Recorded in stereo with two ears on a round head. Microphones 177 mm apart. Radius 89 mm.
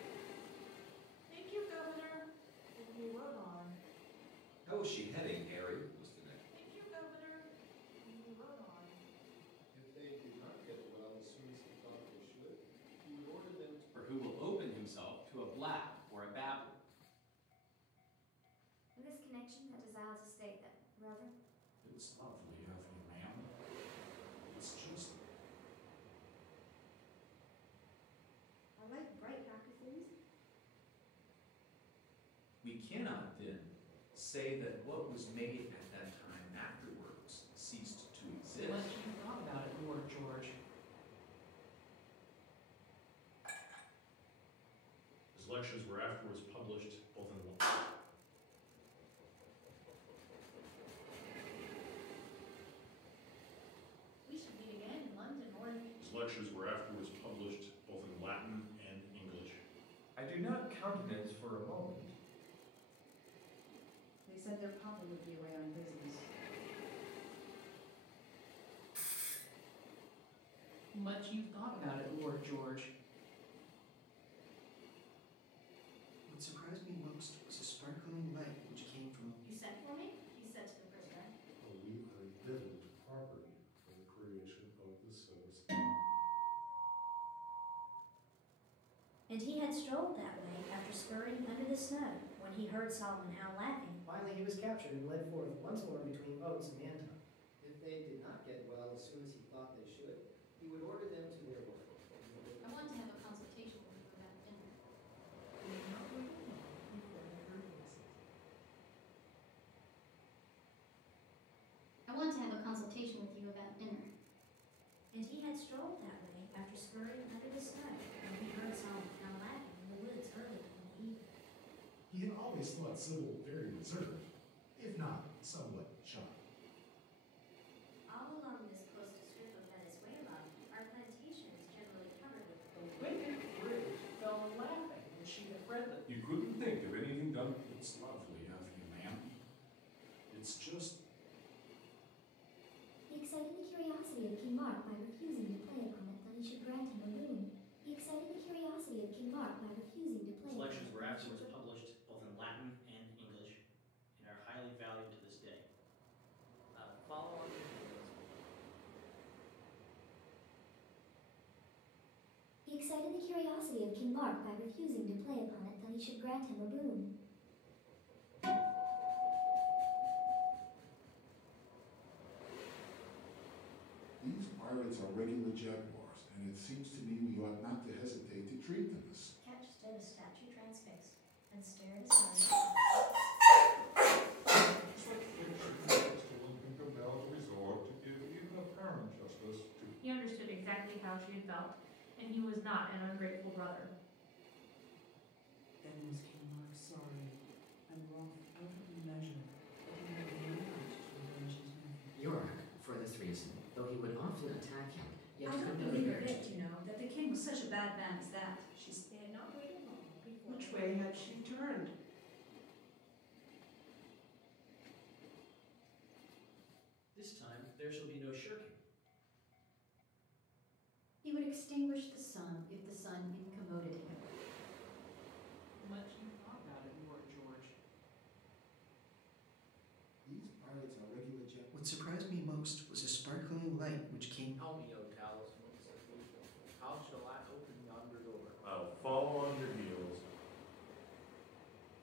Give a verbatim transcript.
Thank you, Governor. And he wrote on. How is she heading, Harry? Was the next. Thank you, Governor. And he wrote on. If they did not get it well as soon as he thought they should, he would order them to. Or who will open himself to a blab or a babbler. In this connection, I desire to state that, Reverend. It's lovely of you, ma'am. It's just. I like bright, happy things. We cannot, then, say that what was made at that time afterwards ceased to exist. Unless you thought about it, Lord George. His lectures were afterwards published both in the We should meet again in London or in... His lectures were afterwards published both in Latin and English. I do not countenance for a moment. They said their papa would be away on business. Much you thought about it, Lord George. What surprised me most was a sparkling light which came from... You sent for me? He said to the prisoner. Oh, we are indebted to property for the creation of the Senate. And he had strolled that way after scurrying under the snow when he heard Solomon Howe laughing. Finally he was captured and led forth once more between Oates and Mantua. If they did not get well as soon as he thought they should, he would order them to their work. I want to have a consultation with you about dinner. I want to have a consultation with you about dinner. And he had strolled that way after scurrying under the snow when he heard Solomon Howe laughing in the woods early in the evening. He had always thought Sybil very reserved, if not somewhat shy. All along this coastal strip of Venezuela, our plantation is generally covered with... The wicked bridge fell laughing when she had read them. You couldn't think of anything done. It's lovely of you, ma'am. It's just... He excited the curiosity of King Mark by refusing to play upon it that he should grant him a boon. He excited the curiosity of King Mark by refusing to play. His lectures were afterwards published both in Latin and English and are highly valued to this day. Uh, follow on the videos. He excited the curiosity of King Mark by refusing to play upon it that he should grant him a boon. These pirates are regular jaguars, and it seems to me we ought not to hesitate to treat them as... Catch stood a statue transfixed and stared aside. It's like Mister Lincoln compelled to resort to give even apparent justice to... He understood exactly how she had felt, and he was not an ungrateful brother. Then was King Mark sorry and wroth out of measure that he had no right to revenge his nephew. York, for this reason, though he would often attack him, yet I don't believe a bit, you know, that the king was such a bad man as that. She had not waited long before. Which way had she turned? This time there shall be no shirking. He would extinguish the sun if the sun incommoded him. Much you thought about it, Lord George. These pirates are regular jet. What surprised me most was a sparkling light which came... Tell me, O talisman, how shall I open yonder door? I'll follow on your heels.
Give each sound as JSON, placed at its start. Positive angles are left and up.
{"t": 1.3, "sound": "a woman speaking", "side_deg": 5, "distance_m": 0.5}
{"t": 4.7, "sound": "a man speaking", "side_deg": -55, "distance_m": 1.6}
{"t": 6.5, "sound": "a woman speaking", "side_deg": -10, "distance_m": 1.1}
{"t": 9.7, "sound": "a man speaking", "side_deg": -55, "distance_m": 1.6}
{"t": 13.9, "sound": "a man speaking", "side_deg": -15, "distance_m": 1.3}
{"t": 19.0, "sound": "a woman speaking", "side_deg": -50, "distance_m": 1.3}
{"t": 21.8, "sound": "a man speaking", "side_deg": -65, "distance_m": 1.4}
{"t": 28.8, "sound": "a woman speaking", "side_deg": 45, "distance_m": 0.5}
{"t": 32.6, "sound": "a man speaking", "side_deg": 45, "distance_m": 0.8}
{"t": 38.6, "sound": "a woman speaking", "side_deg": -20, "distance_m": 0.9}
{"t": 43.4, "sound": "a clink", "side_deg": -70, "distance_m": 1.2}
{"t": 45.4, "sound": "a man speaking", "side_deg": -20, "distance_m": 1.1}
{"t": 47.6, "sound": "a clap", "side_deg": -70, "distance_m": 1.2}
{"t": 54.3, "sound": "a woman speaking", "side_deg": -20, "distance_m": 1.1}
{"t": 56.0, "sound": "a man speaking", "side_deg": -25, "distance_m": 0.8}
{"t": 60.2, "sound": "a man speaking", "side_deg": -5, "distance_m": 0.8}
{"t": 64.3, "sound": "a woman speaking", "side_deg": -15, "distance_m": 0.6}
{"t": 69.0, "sound": "a hiss", "side_deg": -5, "distance_m": 0.6}
{"t": 70.9, "sound": "a woman speaking", "side_deg": -25, "distance_m": 0.9}
{"t": 76.3, "sound": "a man speaking", "side_deg": -45, "distance_m": 1.0}
{"t": 79.4, "sound": "a woman speaking", "side_deg": -60, "distance_m": 1.8}
{"t": 81.6, "sound": "a man speaking", "side_deg": -60, "distance_m": 1.4}
{"t": 85.7, "sound": "a guitar", "side_deg": -55, "distance_m": 1.7}
{"t": 89.3, "sound": "a woman speaking", "side_deg": -25, "distance_m": 0.8}
{"t": 94.1, "sound": "a man speaking", "side_deg": -20, "distance_m": 1.1}
{"t": 97.6, "sound": "a man speaking", "side_deg": -45, "distance_m": 0.8}
{"t": 102.6, "sound": "a woman speaking", "side_deg": 20, "distance_m": 1.0}
{"t": 105.6, "sound": "a woman speaking", "side_deg": -75, "distance_m": 1.4}
{"t": 112.1, "sound": "a woman speaking", "side_deg": -50, "distance_m": 1.2}
{"t": 115.1, "sound": "a woman speaking", "side_deg": -75, "distance_m": 1.4}
{"t": 122.1, "sound": "a man speaking", "side_deg": -70, "distance_m": 1.6}
{"t": 128.1, "sound": "a woman speaking", "side_deg": -55, "distance_m": 1.3}
{"t": 132.7, "sound": "a woman speaking", "side_deg": 10, "distance_m": 1.0}
{"t": 136.1, "sound": "a man speaking", "side_deg": -55, "distance_m": 1.9}
{"t": 137.7, "sound": "a man speaking", "side_deg": -45, "distance_m": 1.2}
{"t": 143.1, "sound": "a woman speaking", "side_deg": 70, "distance_m": 0.6}
{"t": 147.8, "sound": "a woman speaking", "side_deg": 30, "distance_m": 0.7}
{"t": 150.4, "sound": "a man speaking", "side_deg": -30, "distance_m": 1.0}
{"t": 156.7, "sound": "a man speaking", "side_deg": 20, "distance_m": 0.6}
{"t": 162.7, "sound": "a woman speaking", "side_deg": -45, "distance_m": 1.3}
{"t": 168.4, "sound": "a guitar", "side_deg": -50, "distance_m": 0.9}
{"t": 174.2, "sound": "a man speaking", "side_deg": 10, "distance_m": 1.0}
{"t": 179.4, "sound": "a woman speaking", "side_deg": -55, "distance_m": 1.6}
{"t": 182.1, "sound": "a dog barking", "side_deg": -20, "distance_m": 0.8}
{"t": 184.9, "sound": "a man speaking", "side_deg": -60, "distance_m": 1.3}
{"t": 190.0, "sound": "a woman speaking", "side_deg": -60, "distance_m": 0.9}
{"t": 195.8, "sound": "a woman speaking", "side_deg": 45, "distance_m": 0.7}
{"t": 202.2, "sound": "a man speaking", "side_deg": 45, "distance_m": 0.5}
{"t": 205.4, "sound": "a woman speaking", "side_deg": -60, "distance_m": 1.8}
{"t": 209.1, "sound": "a woman speaking", "side_deg": -10, "distance_m": 0.6}
{"t": 210.5, "sound": "a woman speaking", "side_deg": -50, "distance_m": 1.4}
{"t": 217.2, "sound": "a man speaking", "side_deg": -40, "distance_m": 1.4}
{"t": 221.2, "sound": "a woman speaking", "side_deg": -40, "distance_m": 1.0}
{"t": 225.8, "sound": "a woman speaking", "side_deg": -65, "distance_m": 1.2}
{"t": 230.2, "sound": "a man speaking", "side_deg": -65, "distance_m": 1.7}
{"t": 231.7, "sound": "a man speaking", "side_deg": -45, "distance_m": 0.5}
{"t": 234.6, "sound": "a man speaking", "side_deg": -50, "distance_m": 1.1}
{"t": 238.6, "sound": "a man speaking", "side_deg": 10, "distance_m": 0.6}